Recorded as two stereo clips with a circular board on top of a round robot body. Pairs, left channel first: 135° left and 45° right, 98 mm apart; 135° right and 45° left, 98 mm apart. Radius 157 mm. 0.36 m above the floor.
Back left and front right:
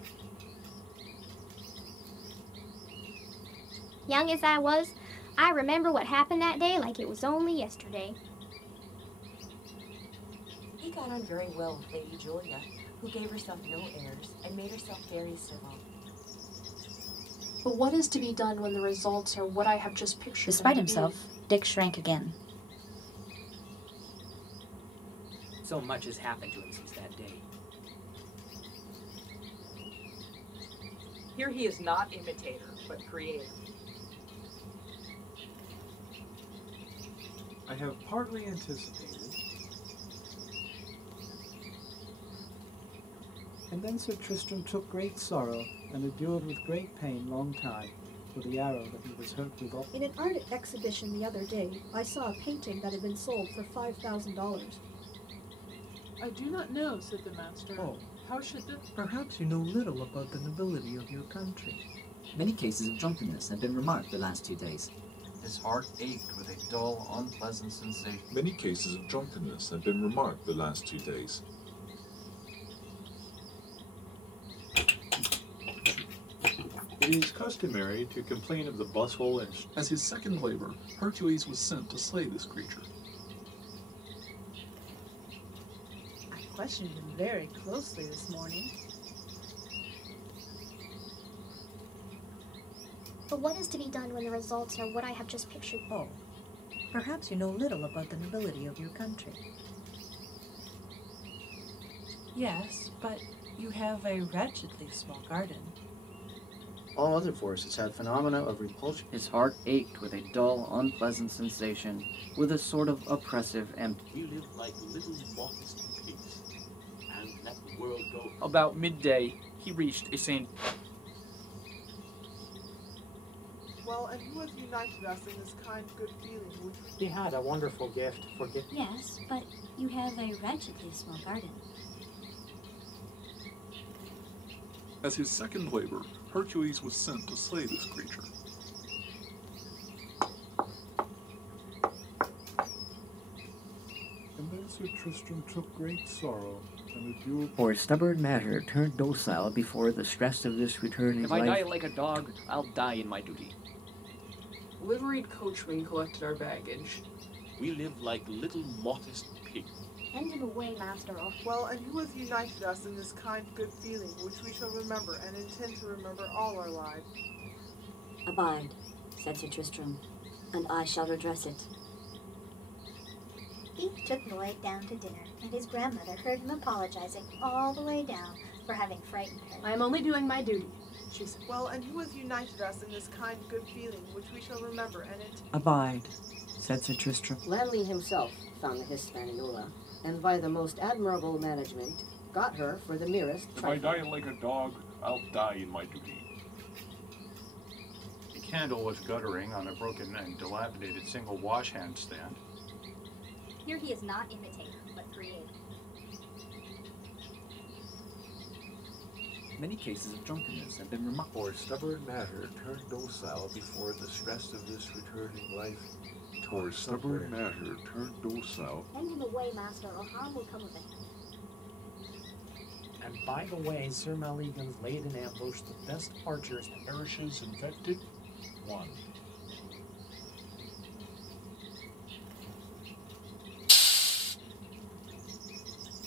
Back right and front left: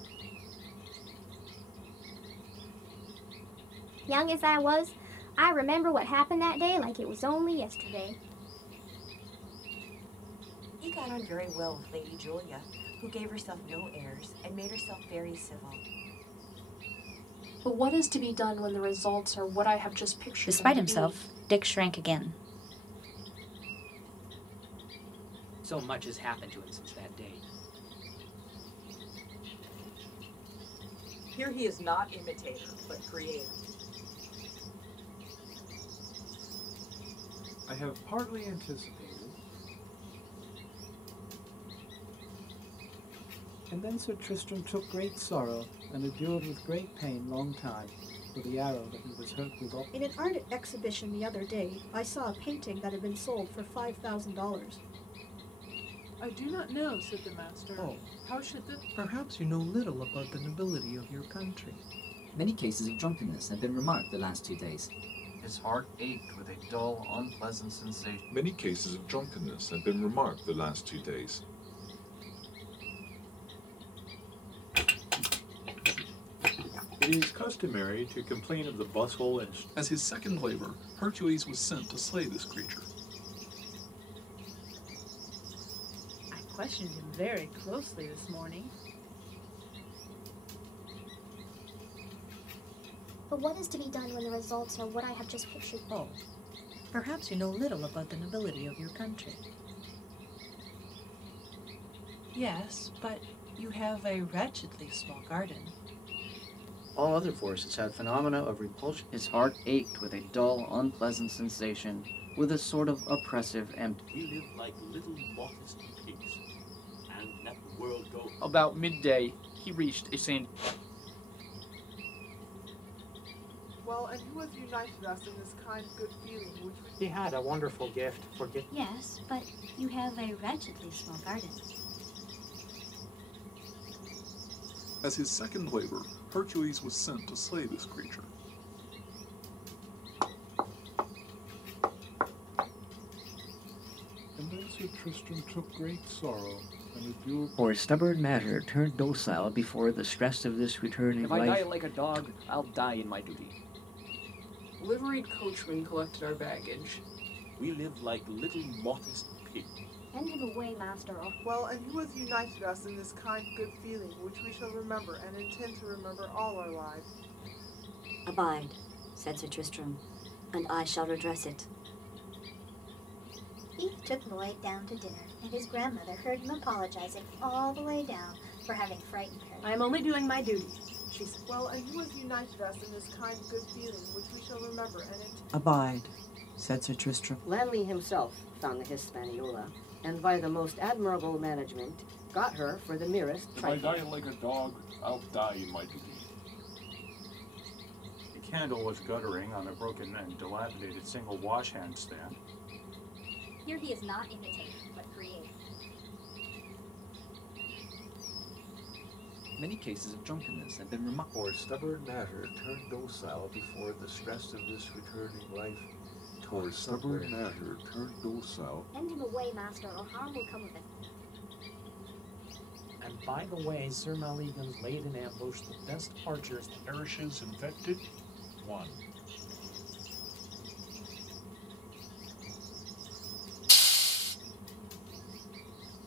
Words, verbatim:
Young as I was, I remember what happened that day like it was only yesterday. He got on very well with Lady Julia, who gave herself no airs and made herself very civil. But what is to be done when the results are what I have just pictured? Despite himself, Dick shrank again. So much has happened to him since that day. Here he is not imitator, but creator. I have partly anticipated, and then Sir Tristram took great sorrow and endured with great pain long time for the arrow that he was hurt withal. In an art exhibition the other day, I saw a painting that had been sold for five thousand dollars. I do not know, said the master. Oh. How should the... Perhaps you know little about the nobility of your country. Many cases of drunkenness have been remarked the last two days. His heart ached with a dull, unpleasant sensation. Many cases of drunkenness have been remarked the last two days. It is customary to complain of the bustle and... As his second labor, Hercules was sent to slay this creature. I questioned him very closely this morning. But what is to be done when the results are what I have just pictured? Oh, perhaps you know little about the nobility of your country. Yes, but you have a wretchedly small garden. All other forces had phenomena of repulsion. His heart ached with a dull, unpleasant sensation, with a sort of oppressive empty. We live like little modest pigs, and let the world go. About midday, he reached a Saint... Well, and who has united us in this kind, good feeling which... He had a wonderful gift for gift. Yes, but you have a wretchedly small garden. As his second labor, Hercules was sent to slay this creature. And then Sir Tristram took great sorrow and a duel. For stubborn matter turned docile before the stress of this returning life. If I die like a dog, I'll die in my duty. Liveried coachman collected our baggage. We live like little modest pigs. Send him away, master. Well, and who has united us in this kind, good feeling, which we shall remember and intend to remember all our lives? Abide, said Sir Tristram, and I shall redress it. Eke took Lloyd down to dinner, and his grandmother heard him apologizing all the way down for having frightened her. I am only doing my duty, she said. Well, and who has united us in this kind, good feeling, which we shall remember and intend... Abide, said Sir Tristram. Lamley himself found the Hispaniola, and by the most admirable management, got her for the merest If trifle. I die like a dog, I'll die in my duty. The candle was guttering on a broken and dilapidated single wash-hand stand. Here he is not imitator, but creator. Many cases of drunkenness have been remarked. For stubborn matter turned docile before the stress of this returning life. For stubborn matter turned docile. Send him away, master, or harm will come of it. And by the way, Sir Maleagans laid in ambush the best archers perishes infected. One.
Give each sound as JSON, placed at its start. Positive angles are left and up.
{"t": 4.1, "sound": "a woman speaking", "azimuth_deg": 55, "distance_m": 0.8}
{"t": 10.8, "sound": "a woman speaking", "azimuth_deg": 120, "distance_m": 1.8}
{"t": 17.6, "sound": "a woman speaking", "azimuth_deg": 170, "distance_m": 1.8}
{"t": 20.5, "sound": "a woman speaking", "azimuth_deg": 130, "distance_m": 1.0}
{"t": 25.6, "sound": "a man speaking", "azimuth_deg": -20, "distance_m": 1.0}
{"t": 31.4, "sound": "a woman speaking", "azimuth_deg": -105, "distance_m": 1.4}
{"t": 37.7, "sound": "a man speaking", "azimuth_deg": 170, "distance_m": 1.1}
{"t": 43.7, "sound": "a man speaking", "azimuth_deg": 175, "distance_m": 1.0}
{"t": 49.9, "sound": "a woman speaking", "azimuth_deg": -50, "distance_m": 1.0}
{"t": 56.2, "sound": "a woman speaking", "azimuth_deg": 175, "distance_m": 1.3}
{"t": 57.8, "sound": "a woman speaking", "azimuth_deg": 145, "distance_m": 0.8}
{"t": 62.4, "sound": "a man speaking", "azimuth_deg": -175, "distance_m": 2.0}
{"t": 65.4, "sound": "a man speaking", "azimuth_deg": 175, "distance_m": 2.0}
{"t": 68.3, "sound": "a man speaking", "azimuth_deg": 150, "distance_m": 1.4}
{"t": 74.7, "sound": "a pop", "azimuth_deg": 125, "distance_m": 1.1}
{"t": 77.0, "sound": "a man speaking", "azimuth_deg": 165, "distance_m": 1.3}
{"t": 79.8, "sound": "a man speaking", "azimuth_deg": -50, "distance_m": 1.1}
{"t": 86.3, "sound": "a woman speaking", "azimuth_deg": -25, "distance_m": 0.9}
{"t": 93.3, "sound": "a woman speaking", "azimuth_deg": -145, "distance_m": 1.5}
{"t": 95.9, "sound": "a woman speaking", "azimuth_deg": 135, "distance_m": 1.0}
{"t": 102.3, "sound": "a woman speaking", "azimuth_deg": -60, "distance_m": 1.4}
{"t": 107.0, "sound": "a man speaking", "azimuth_deg": 120, "distance_m": 1.3}
{"t": 109.1, "sound": "a man speaking", "azimuth_deg": -70, "distance_m": 0.8}
{"t": 114.1, "sound": "a man speaking", "azimuth_deg": 165, "distance_m": 1.9}
{"t": 118.4, "sound": "a man speaking", "azimuth_deg": -80, "distance_m": 0.8}
{"t": 120.6, "sound": "a whoosh", "azimuth_deg": -145, "distance_m": 0.6}
{"t": 123.9, "sound": "a woman speaking", "azimuth_deg": 165, "distance_m": 1.7}
{"t": 127.0, "sound": "a man speaking", "azimuth_deg": 140, "distance_m": 1.3}
{"t": 128.7, "sound": "a woman speaking", "azimuth_deg": 145, "distance_m": 1.5}
{"t": 135.0, "sound": "a man speaking", "azimuth_deg": -100, "distance_m": 0.9}
{"t": 140.2, "sound": "knocking", "azimuth_deg": 10, "distance_m": 0.9}
{"t": 144.4, "sound": "a man speaking", "azimuth_deg": 160, "distance_m": 1.1}
{"t": 147.6, "sound": "a man speaking", "azimuth_deg": 160, "distance_m": 0.8}
{"t": 151.2, "sound": "a man speaking", "azimuth_deg": -115, "distance_m": 0.8}
{"t": 154.8, "sound": "a woman speaking", "azimuth_deg": 170, "distance_m": 1.8}
{"t": 157.6, "sound": "a man speaking", "azimuth_deg": 55, "distance_m": 1.1}
{"t": 160.1, "sound": "a woman speaking", "azimuth_deg": -85, "distance_m": 1.3}
{"t": 161.4, "sound": "a woman speaking", "azimuth_deg": 0, "distance_m": 1.1}
{"t": 168.3, "sound": "a woman speaking", "azimuth_deg": 130, "distance_m": 1.3}
{"t": 173.8, "sound": "a woman speaking", "azimuth_deg": -175, "distance_m": 1.7}
{"t": 179.6, "sound": "a woman speaking", "azimuth_deg": 165, "distance_m": 1.6}
{"t": 181.5, "sound": "a woman speaking", "azimuth_deg": -130, "distance_m": 1.2}
{"t": 185.5, "sound": "a woman speaking", "azimuth_deg": -170, "distance_m": 1.0}
{"t": 187.5, "sound": "a man speaking", "azimuth_deg": 150, "distance_m": 1.3}
{"t": 193.6, "sound": "a man speaking", "azimuth_deg": -115, "distance_m": 1.3}
{"t": 198.3, "sound": "a man speaking", "azimuth_deg": 25, "distance_m": 1.3}
{"t": 203.7, "sound": "a woman speaking", "azimuth_deg": -175, "distance_m": 1.4}
{"t": 209.6, "sound": "a man speaking", "azimuth_deg": 110, "distance_m": 0.9}
{"t": 211.3, "sound": "a man speaking", "azimuth_deg": -170, "distance_m": 1.9}
{"t": 216.5, "sound": "a man speaking", "azimuth_deg": -150, "distance_m": 1.0}
{"t": 218.9, "sound": "a woman speaking", "azimuth_deg": 130, "distance_m": 1.3}
{"t": 223.0, "sound": "a man speaking", "azimuth_deg": 85, "distance_m": 1.1}
{"t": 226.9, "sound": "a man speaking", "azimuth_deg": 125, "distance_m": 1.5}
{"t": 233.7, "sound": "a hiss", "azimuth_deg": 170, "distance_m": 0.9}